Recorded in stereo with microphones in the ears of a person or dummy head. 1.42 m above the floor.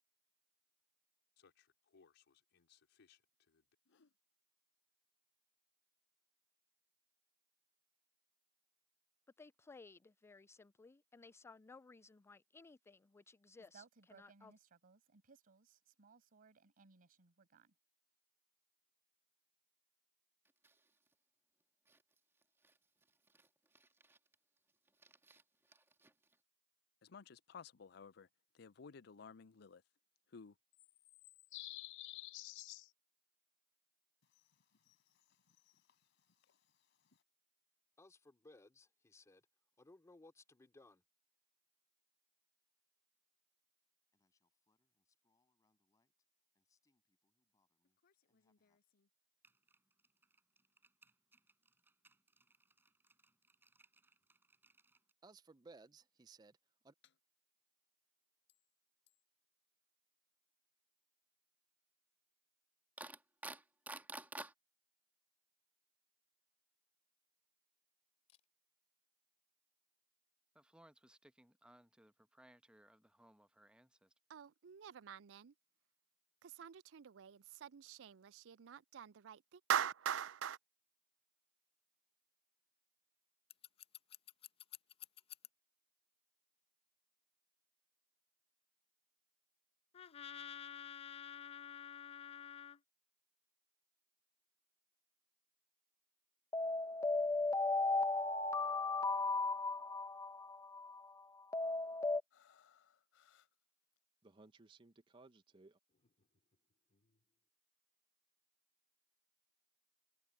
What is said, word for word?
Such recourse was insufficient to the But they played very simply, and they saw no reason why anything which exists His belt had cannot broken in his struggles, and pistols, small sword, and ammunition were gone. As much as possible, however, they avoided alarming Lilith, who As for beds, he said, I don't know what's to be done. And I shall flutter and sprawl around the light and sting people who bother me. Of course it was embarrassing. As for beds, he said, I But Florence was sticking on to the proprietor of the home of her ancestor. Oh, never mind then. Cassandra turned away in sudden shame lest she had not done the right thing. The hunter seemed to cogitate.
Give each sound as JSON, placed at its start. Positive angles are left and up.
{"t": 1.4, "sound": "a man speaking", "side_deg": 65}
{"t": 3.9, "sound": "a whoosh", "side_deg": 80}
{"t": 9.3, "sound": "a woman speaking", "side_deg": 15}
{"t": 13.6, "sound": "a woman speaking", "side_deg": -50}
{"t": 20.4, "sound": "scissors", "side_deg": -15}
{"t": 27.0, "sound": "a man speaking", "side_deg": 60}
{"t": 30.7, "sound": "a bird", "side_deg": 85}
{"t": 34.2, "sound": "a bird", "side_deg": 75}
{"t": 36.4, "sound": "a splash", "side_deg": 65}
{"t": 38.0, "sound": "a man speaking", "side_deg": 20}
{"t": 44.1, "sound": "a man speaking", "side_deg": 20}
{"t": 47.8, "sound": "a woman speaking", "side_deg": 55}
{"t": 49.4, "sound": "typing on a keyboard", "side_deg": -10}
{"t": 55.2, "sound": "a man speaking", "side_deg": -25}
{"t": 57.0, "sound": "a snare drum", "side_deg": 75}
{"t": 58.5, "sound": "a bell", "side_deg": 75}
{"t": 63.0, "sound": "a clap", "side_deg": -10}
{"t": 68.3, "sound": "a camera shutter", "side_deg": 40}
{"t": 70.5, "sound": "a man speaking", "side_deg": -5}
{"t": 74.3, "sound": "a woman speaking", "side_deg": -70}
{"t": 79.7, "sound": "a clap", "side_deg": -80}
{"t": 83.5, "sound": "scissors", "side_deg": 35}
{"t": 89.9, "sound": "a trumpet", "side_deg": 35}
{"t": 96.5, "sound": "an alarm", "side_deg": 20}
{"t": 102.3, "sound": "breathing", "side_deg": 80}
{"t": 104.2, "sound": "a man speaking", "side_deg": -30}
{"t": 105.9, "sound": "laughter", "side_deg": 35}